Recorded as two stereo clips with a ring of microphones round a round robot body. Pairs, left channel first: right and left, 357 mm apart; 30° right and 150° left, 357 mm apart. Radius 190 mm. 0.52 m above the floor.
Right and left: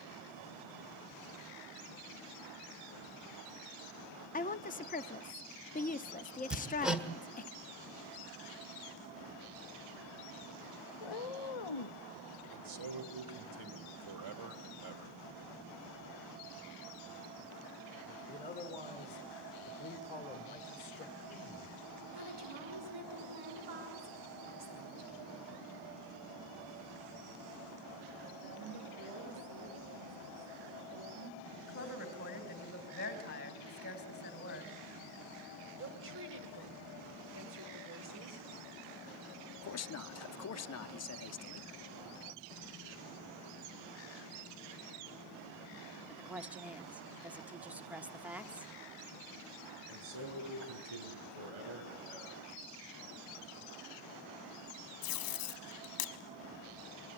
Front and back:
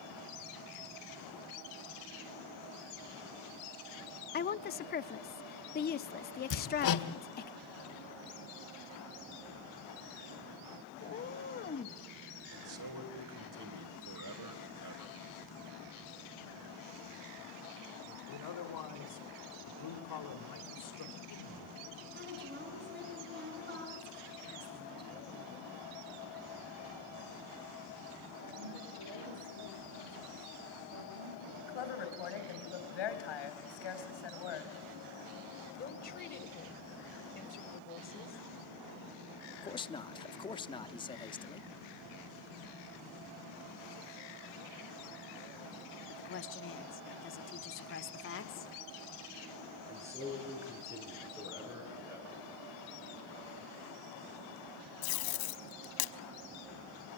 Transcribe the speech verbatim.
I want the superfluous, the useless, the extravagant. Ex oh. So it will continue forever and ever. But otherwise, the blue collar might have struck in. Clover reported that he looked very tired, scarcely said a word. Well treated him, answered the voices. Of course not, of course not, he said hastily. The question is, does a teacher suppress the facts? And so it will continue forever and ever.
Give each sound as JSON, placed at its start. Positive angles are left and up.
{"t": 4.3, "sound": "a woman speaking", "azimuth_deg": -55, "distance_m": 0.7}
{"t": 6.5, "sound": "hammering", "azimuth_deg": 0, "distance_m": 1.5}
{"t": 11.0, "sound": "a cat meowing", "azimuth_deg": -90, "distance_m": 0.5}
{"t": 12.5, "sound": "a man speaking", "azimuth_deg": 115, "distance_m": 3.0}
{"t": 18.0, "sound": "a man speaking", "azimuth_deg": -20, "distance_m": 2.0}
{"t": 22.1, "sound": "a woman speaking", "azimuth_deg": 85, "distance_m": 6.5}
{"t": 28.4, "sound": "a woman speaking", "azimuth_deg": 140, "distance_m": 9.5}
{"t": 31.7, "sound": "a woman speaking", "azimuth_deg": -25, "distance_m": 3.0}
{"t": 35.8, "sound": "a woman speaking", "azimuth_deg": 35, "distance_m": 2.5}
{"t": 39.6, "sound": "a man speaking", "azimuth_deg": -100, "distance_m": 0.8}
{"t": 46.1, "sound": "a woman speaking", "azimuth_deg": 5, "distance_m": 1.4}
{"t": 49.9, "sound": "a man speaking", "azimuth_deg": 70, "distance_m": 6.0}
{"t": 55.0, "sound": "tape being pulled", "azimuth_deg": -55, "distance_m": 0.8}